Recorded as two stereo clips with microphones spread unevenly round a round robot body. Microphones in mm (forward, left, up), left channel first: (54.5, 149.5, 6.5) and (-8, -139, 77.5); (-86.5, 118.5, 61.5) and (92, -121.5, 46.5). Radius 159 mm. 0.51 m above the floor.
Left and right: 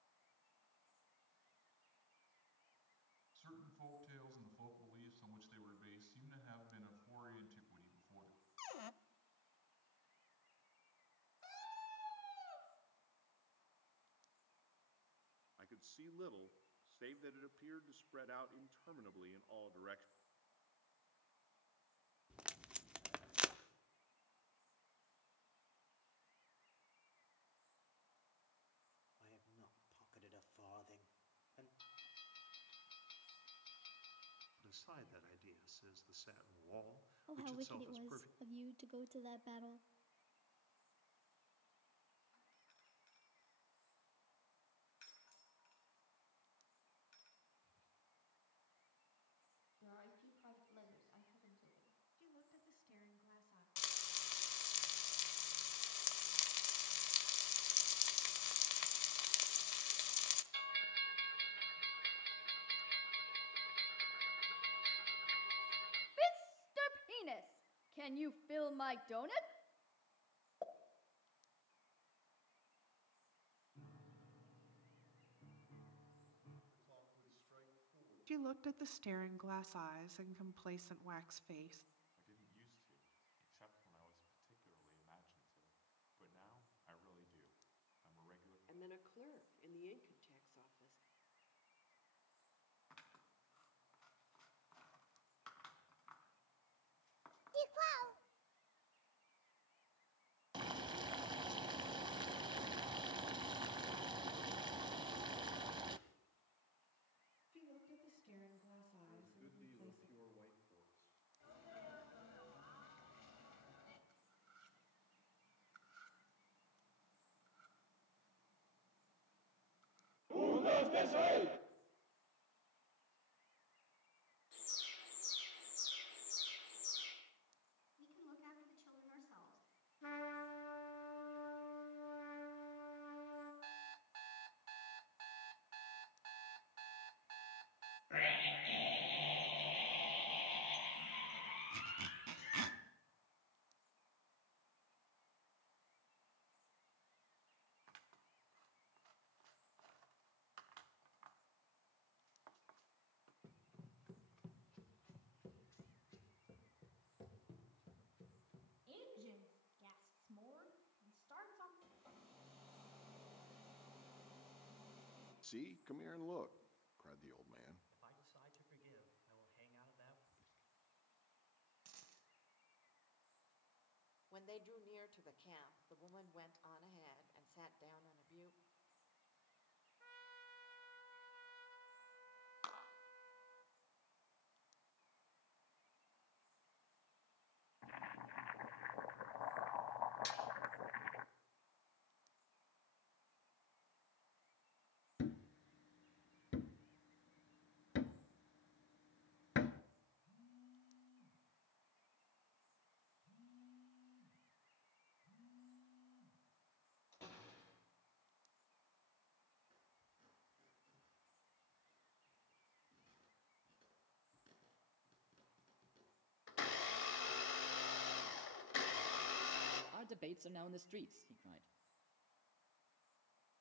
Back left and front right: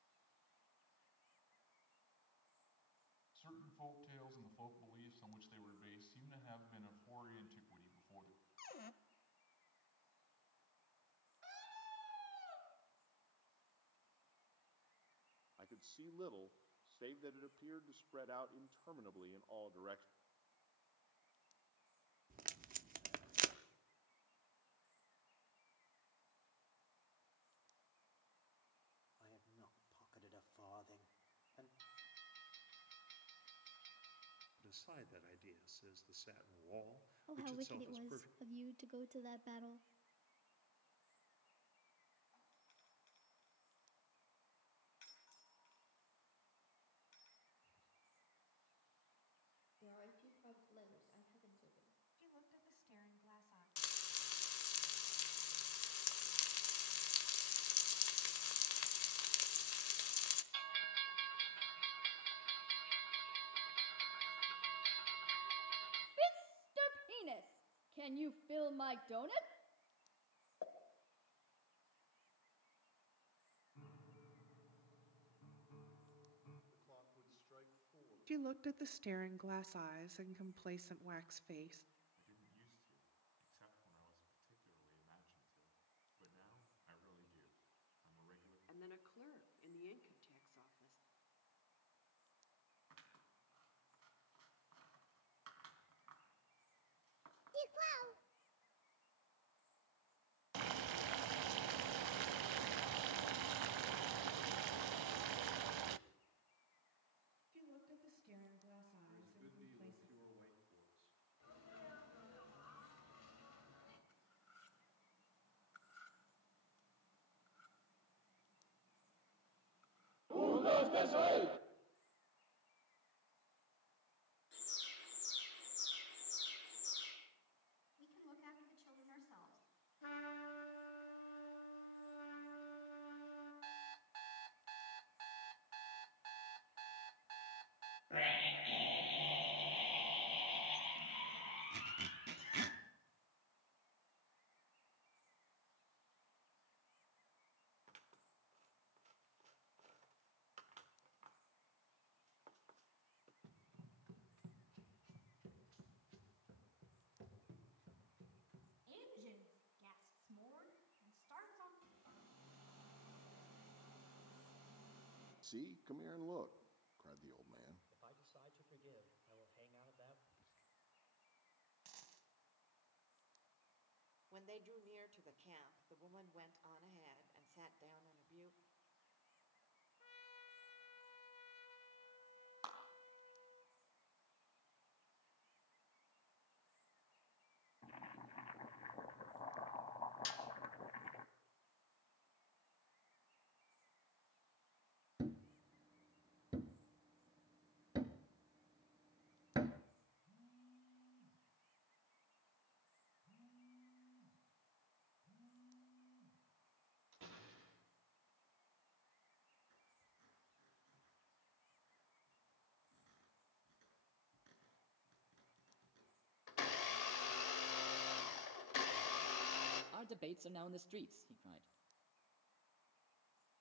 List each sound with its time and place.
3.4 s a man speaking: 160° right, 4.5 m
8.6 s a cupboard door: 65° left, 0.7 m
11.4 s a scream: straight ahead, 7 m
15.6 s a man speaking: 100° right, 0.8 m
22.3 s tape being pulled: 5° right, 0.5 m
29.2 s a man speaking: 55° left, 1.6 m
31.8 s a bell: straight ahead, 1.3 m
34.6 s a man speaking: 85° right, 1.4 m
37.3 s a woman speaking: 25° right, 0.7 m
42.3 s a doorbell: 115° left, 8 m
47.6 s whispering: 20° left, 2.5 m
49.8 s a woman speaking: 60° left, 3 m
52.2 s a woman speaking: 140° left, 3.5 m
53.8 s frying: 85° left, 1.4 m
60.5 s a bell: 40° right, 2 m
66.2 s a shout: 5° left, 0.8 m
70.6 s a pop: 165° left, 2.5 m
73.8 s a piano: 155° left, 3 m
76.7 s a man speaking: 155° right, 3.5 m
78.3 s a woman speaking: 90° right, 0.8 m
82.2 s a man speaking: 10° right, 3 m
88.7 s a woman speaking: 120° left, 1.9 m
92.9 s scissors: 10° right, 2.5 m
97.5 s a child speaking: 115° right, 0.5 m
100.5 s boiling: 35° right, 0.5 m
107.5 s a woman speaking: 10° left, 10 m
109.1 s a man speaking: 5° right, 8 m
111.4 s a sneeze: 90° left, 4 m
114.1 s cutlery clinking: 150° right, 3.5 m
120.3 s a shout: 35° right, 0.8 m
124.5 s an alarm: 70° left, 6 m
128.0 s a woman speaking: 110° left, 5.5 m
130.0 s a trumpet: 125° left, 5 m
133.6 s an alarm clock: 65° right, 0.7 m
138.1 s a scream: 55° left, 7.5 m
141.7 s a zipper: 85° right, 0.8 m
147.9 s scissors: 120° right, 0.9 m
153.4 s running footsteps: 20° right, 3 m; by 158.7 s 5° left, 6.5 m
158.9 s a woman speaking: 25° right, 3 m
161.8 s a hair dryer: 10° right, 9 m
165.4 s a man speaking: 10° left, 0.8 m
167.9 s a man speaking: 125° right, 2.5 m
170.3 s whispering: 80° left, 1.2 m
171.8 s a dropped coin: 60° right, 1.5 m
174.3 s a woman speaking: 15° left, 1.6 m
180.0 s a trumpet: 165° right, 2.0 m
182.6 s a clap: 25° left, 4 m
187.8 s boiling: 55° left, 0.6 m
190.2 s a snare drum: 140° left, 2.0 m
195.2 s a thud: 25° left, 0.6 m
200.2 s a phone buzzing: 45° left, 6.5 m
207.1 s a door slam: 5° right, 10 m
209.7 s a squeak: 25° right, 5.5 m
216.5 s a blender: 120° left, 2.5 m
219.9 s a man speaking: 35° right, 0.7 m